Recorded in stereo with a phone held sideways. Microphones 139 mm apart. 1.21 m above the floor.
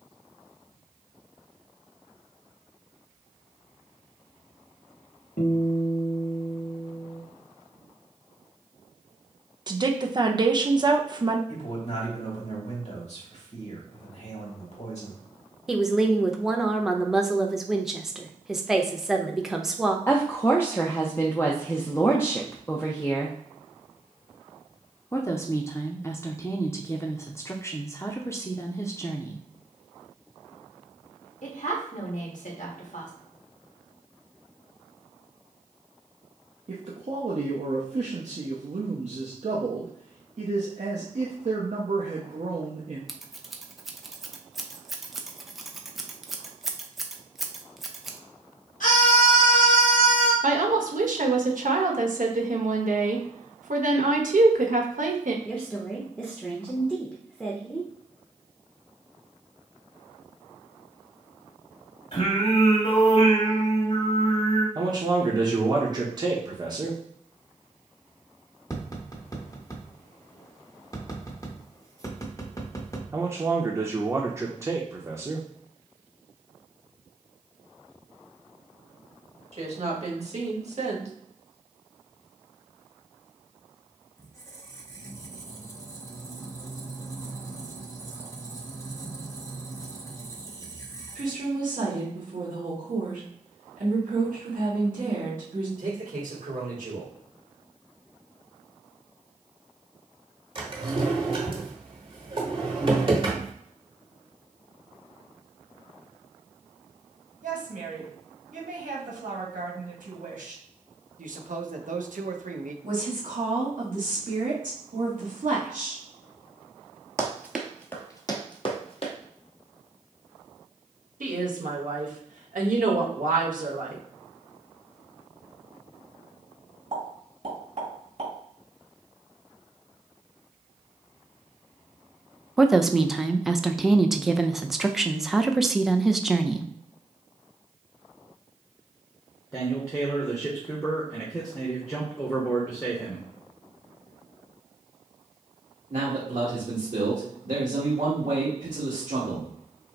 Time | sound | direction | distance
5.4 | a guitar | 90° left | 0.9 m
9.7 | a woman speaking | 35° right (ahead or behind) | 0.7 m
11.5 | a man speaking | 55° left (ahead or behind) | 2.5 m
15.7 | a woman speaking | 5° right (ahead or behind) | 0.7 m
20.1 | a woman speaking | 15° left (ahead or behind) | 0.6 m
25.1 | a woman speaking | 20° left (ahead or behind) | 0.6 m
31.4 | a woman speaking | 65° left (ahead or behind) | 1.6 m
36.7 | a man speaking | 60° right (ahead or behind) | 0.8 m
43.1 | scissors | centre (ahead or behind) | 0.7 m
48.8 | a scream | 75° left (ahead or behind) | 1.3 m
50.4 | a woman speaking | 75° right (ahead or behind) | 1.2 m
55.5 | a woman speaking | 10° left (ahead or behind) | 0.8 m
62.1 | singing | 45° left (ahead or behind) | 2.5 m
64.8 | a man speaking | 35° right (ahead or behind) | 0.9 m
68.7 | tapping | 25° left (ahead or behind) | 1.0 m
73.1 | a man speaking | 20° right (ahead or behind) | 0.7 m
79.5 | a woman speaking | 55° right (ahead or behind) | 1.6 m
84.2 | a squeak | 25° left (ahead or behind) | 1.2 m
91.2 | a woman speaking | 85° right | 2 m
95.8 | a man speaking | 80° right | 2.5 m
100.5 | a drawer | 40° right (ahead or behind) | 1.2 m
107.4 | a woman speaking | 75° right (ahead or behind) | 1.8 m
111.2 | a man speaking | 70° right (ahead or behind) | 0.8 m
112.8 | a woman speaking | 80° right | 1.4 m
117.2 | running footsteps | 20° right (ahead or behind) | 1.2 m
121.2 | a woman speaking | 85° right | 1.4 m
126.9 | a pop | 55° right (ahead or behind) | 2.5 m
132.6 | a woman speaking | 5° right (ahead or behind) | 0.5 m
139.5 | a man speaking | 20° left (ahead or behind) | 1.0 m
145.9 | a man speaking | 70° right (ahead or behind) | 1.9 m